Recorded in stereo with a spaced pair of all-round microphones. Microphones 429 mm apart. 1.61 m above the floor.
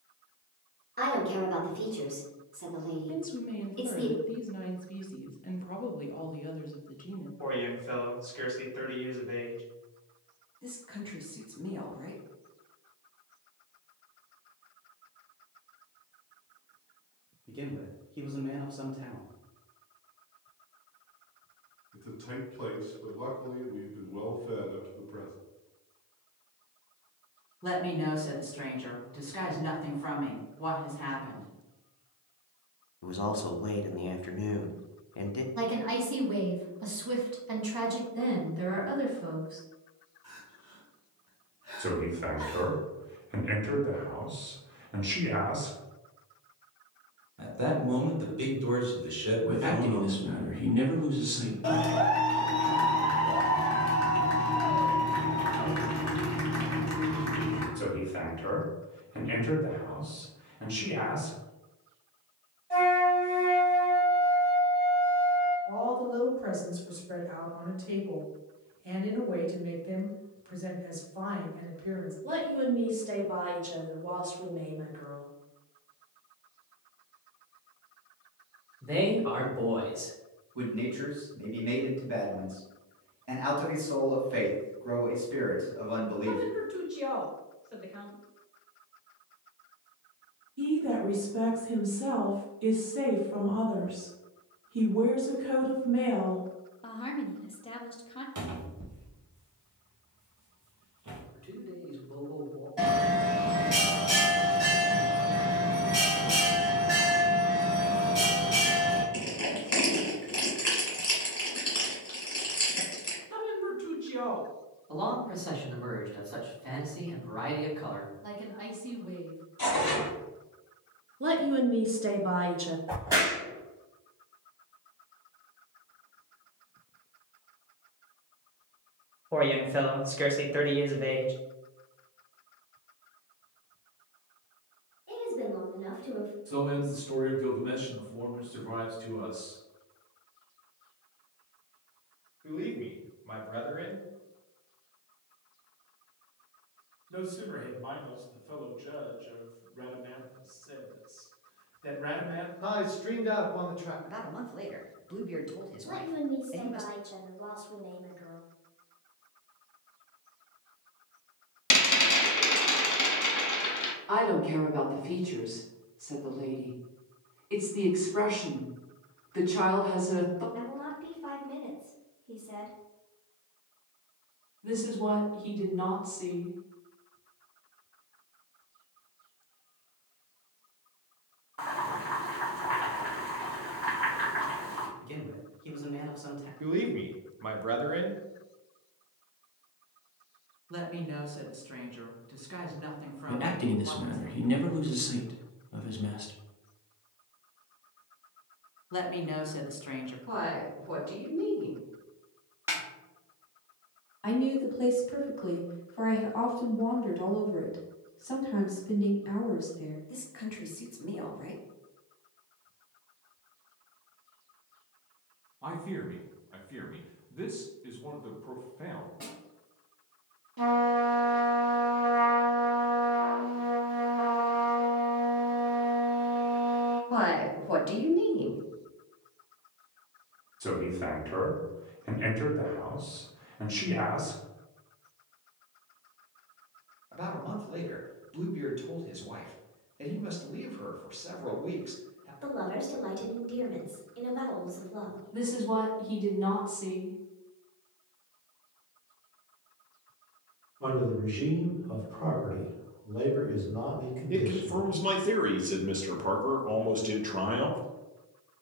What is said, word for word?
I don't care about the features, said the lady. Hence, we may It's infer the that these nine species, and probably all the others of the genus, Poor young fellow, scarcely thirty years of age. This country suits me all right. begin with, he was a man of some talent. It's a tight place, but luckily we've been well fed up to the present. Let me know, said the stranger. Disguise nothing from me. What has happened? It was also late in the afternoon, and did like an icy wave, a swift and tragic then. There are other folks. So he thanked her, and entered the house, and she asked. At that moment, the big doors of the shed were acting in this manner. He never loses sight. So he thanked her, and entered the house, and she asked. All the little presents were spread out on a table, and in a way to make them present as fine an appearance. Let you and me stay by each other whilst we remain, my girl. They are boys. Good natures may be made into bad ones, and out of a soul of faith grow a spirit of unbelief. Bertuccio, said the Count. He that respects himself is safe from others. He wears a coat of mail. A harmony, established conflict. For two days, Bobo walked. A long procession emerged of such fancy and variety of color, like an icy wave. Let you and me stay by each other. Poor young fellow, scarcely thirty years of age. It has been long enough to have... So ends the story of Gilgamesh in the form which survives to us. Believe me, my brethren. No sooner had Minos, the fellow judge of Rhadamanthus, said this, that Rhadamanthus streamed out upon the track. About a month later, Bluebeard told his wife. Let you and me stay by must... each other whilst we name a girl. I don't care about the features, said the lady. It's the expression. The child has a... Th- that will not be five minutes, he said. This is what he did not see. Begin with, he was a man of some talent. Believe me, my brethren. Let me know, said the stranger. Disguise nothing from him. Acting in this manner, he never loses sight of his master. Let me know, said the stranger. Why, what do you mean? I knew the place perfectly, for I had often wandered all over it, sometimes spending hours there. This country suits me all right. I fear me, I fear me. This is one of the profound... Why, what do you mean? So he thanked her, and entered the house, and she asked. About a month later, Bluebeard told his wife that he must leave her for several weeks. The lovers delighted in endearments, in avowals of love. This is what he did not see. Under the regime of property, labor is not a condition. It confirms my theory, said Mister Parker, almost in triumph.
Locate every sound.
1.0 s a woman speaking: 20° right (ahead or behind), 1.1 m; by 4.1 s 70° right (ahead or behind), 1.5 m
3.1 s a woman speaking: 20° left (ahead or behind), 0.6 m
7.4 s a man speaking: 50° right (ahead or behind), 1.7 m
10.6 s a woman speaking: 10° right (ahead or behind), 1.1 m
17.5 s a man speaking: 10° right (ahead or behind), 0.5 m
21.9 s a man speaking: 75° right (ahead or behind), 2.0 m
27.6 s a woman speaking: 15° right (ahead or behind), 1.4 m
33.0 s a man speaking: 75° left (ahead or behind), 0.6 m
35.5 s a woman speaking: 60° right (ahead or behind), 0.8 m
38.1 s a woman speaking: 60° right (ahead or behind), 1.2 m
40.2 s crying: 10° right (ahead or behind), 1.8 m
41.8 s a man speaking: 25° right (ahead or behind), 1.0 m
47.4 s a man speaking: 45° right (ahead or behind), 1.0 m
49.5 s a man speaking: 45° left (ahead or behind), 0.9 m
51.6 s a clap: 40° left (ahead or behind), 0.9 m
57.8 s a man speaking: 25° right (ahead or behind), 1.6 m
62.7 s a flute: 75° right (ahead or behind), 2.0 m
65.7 s a woman speaking: 85° right, 1.3 m
72.2 s a woman speaking: 20° right (ahead or behind), 1.2 m
78.8 s a man speaking: 5° right (ahead or behind), 1.3 m
80.5 s a man speaking: 70° right (ahead or behind), 1.3 m
86.2 s a woman speaking: centre (ahead or behind), 1.3 m
90.6 s a woman speaking: 65° right (ahead or behind), 1.3 m
96.8 s a woman speaking: 15° left (ahead or behind), 0.5 m
98.3 s a cupboard door: 45° right (ahead or behind), 0.8 m
101.3 s a man speaking: 40° right (ahead or behind), 1.3 m
102.8 s a bell: centre (ahead or behind), 1.6 m
109.1 s crushing: 50° left (ahead or behind), 1.6 m
113.3 s a woman speaking: 45° right (ahead or behind), 1.3 m
114.9 s a man speaking: 55° right (ahead or behind), 1.6 m
118.2 s a woman speaking: 65° right (ahead or behind), 1.3 m
119.6 s tearing paper: 55° left (ahead or behind), 1.0 m
121.2 s a woman speaking: 30° right (ahead or behind), 0.5 m
122.9 s a crack: 10° right (ahead or behind), 1.6 m
129.3 s a man speaking: 5° right (ahead or behind), 0.8 m
135.1 s a woman speaking: 60° right (ahead or behind), 1.7 m
136.4 s a man speaking: 80° right, 1.5 m
142.4 s a man speaking: 20° right (ahead or behind), 1.2 m
147.1 s a man speaking: 75° right (ahead or behind), 1.3 m
152.6 s a man speaking: 15° left (ahead or behind), 0.6 m
154.1 s a man speaking: centre (ahead or behind), 0.8 m
155.8 s a woman speaking: 25° right (ahead or behind), 1.5 m
161.7 s a rattle: 45° left (ahead or behind), 0.6 m
164.1 s a woman speaking: 45° right (ahead or behind), 1.7 m
170.5 s a woman speaking: 70° right (ahead or behind), 1.4 m
174.6 s a woman speaking: 45° right (ahead or behind), 1.8 m
181.6 s boiling: 30° right (ahead or behind), 1.5 m
185.0 s a man speaking: 45° right (ahead or behind), 1.1 m
186.6 s a man speaking: 55° right (ahead or behind), 0.5 m
190.7 s a woman speaking: 40° right (ahead or behind), 0.7 m
193.3 s a man speaking: 55° left (ahead or behind), 0.7 m
198.9 s a woman speaking: 50° left (ahead or behind), 0.5 m
200.3 s a woman speaking: 40° right (ahead or behind), 1.8 m
202.7 s a snare drum: 5° right (ahead or behind), 0.9 m
204.2 s a woman speaking: 90° left, 1.0 m
210.1 s a woman speaking: 75° left (ahead or behind), 0.8 m
215.6 s a man speaking: 5° right (ahead or behind), 0.6 m
219.2 s a snare drum: 20° right (ahead or behind), 1.7 m
220.6 s a trumpet: 55° right (ahead or behind), 0.8 m
227.1 s a woman speaking: 85° left, 0.8 m
230.6 s a man speaking: 10° right (ahead or behind), 1.0 m
237.1 s a man speaking: 15° right (ahead or behind), 1.0 m
242.4 s a woman speaking: 35° right (ahead or behind), 1.5 m
245.3 s a woman speaking: 10° right (ahead or behind), 1.4 m
250.8 s a man speaking: 50° right (ahead or behind), 1.6 m
254.3 s a man speaking: 20° right (ahead or behind), 0.6 m